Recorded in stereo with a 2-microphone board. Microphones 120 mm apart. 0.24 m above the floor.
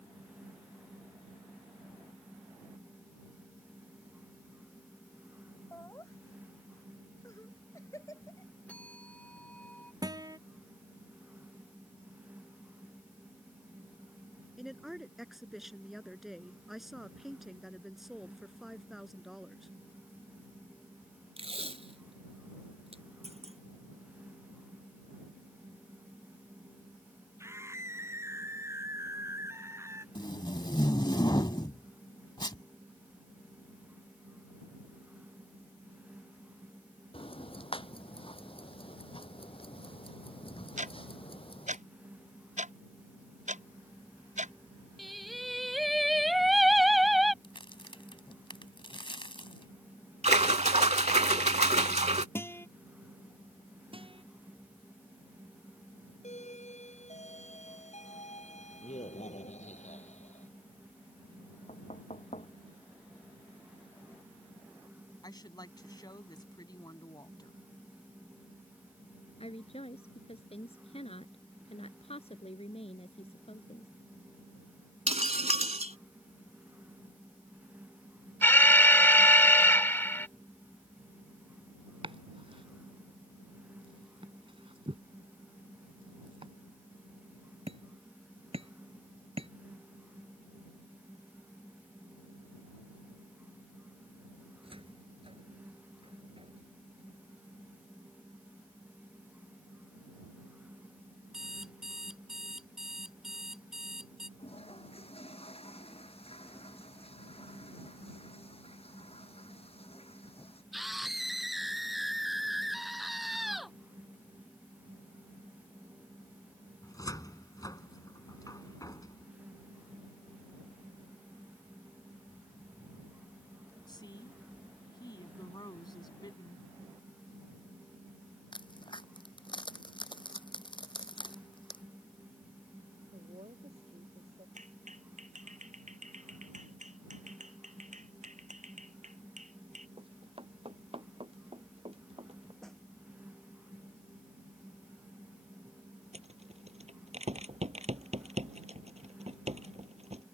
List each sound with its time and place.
5.7 s laughter: 20° left (ahead or behind); by 8.5 s 25° left (ahead or behind)
8.7 s a bell: 10° left (ahead or behind)
10.0 s a guitar: 35° right (ahead or behind)
14.6 s a woman speaking: centre (ahead or behind)
21.4 s tape being pulled: 55° right (ahead or behind)
23.2 s a clunk: 60° right (ahead or behind)
27.4 s a scream: 20° right (ahead or behind)
30.1 s tape being pulled: 40° left (ahead or behind)
37.1 s ticking: 50° left (ahead or behind)
40.8 s ticking: 85° right
45.0 s singing: centre (ahead or behind)
47.4 s a crack: 45° left (ahead or behind)
50.2 s a splash: 70° right (ahead or behind)
52.4 s a guitar: 20° left (ahead or behind)
53.9 s a guitar: 45° right (ahead or behind)
56.2 s a doorbell: 75° left (ahead or behind)
61.7 s knocking: 70° left (ahead or behind)
65.2 s a woman speaking: 35° left (ahead or behind)
69.4 s a woman speaking: 55° left (ahead or behind)
75.1 s breaking glass: 65° right (ahead or behind)
78.4 s an alarm: 20° left (ahead or behind)
82.0 s chopping: 50° right (ahead or behind)
87.7 s hammering: 55° right (ahead or behind)
94.6 s a cupboard door: 50° right (ahead or behind)
101.3 s an alarm clock: 5° right (ahead or behind)
104.4 s a toilet flushing: 55° left (ahead or behind)
110.7 s a scream: centre (ahead or behind)
116.8 s a cupboard door: 30° left (ahead or behind)
122.3 s footsteps: 30° right (ahead or behind); by 124.9 s 5° right (ahead or behind)
123.9 s a woman speaking: 35° left (ahead or behind)
128.5 s a crack: 40° left (ahead or behind)
133.1 s a woman speaking: 60° right (ahead or behind)
134.6 s a clap: 85° right
140.0 s running footsteps: 50° right (ahead or behind)
142.6 s a snare drum: 5° left (ahead or behind)
146.1 s a rattle: 65° right (ahead or behind)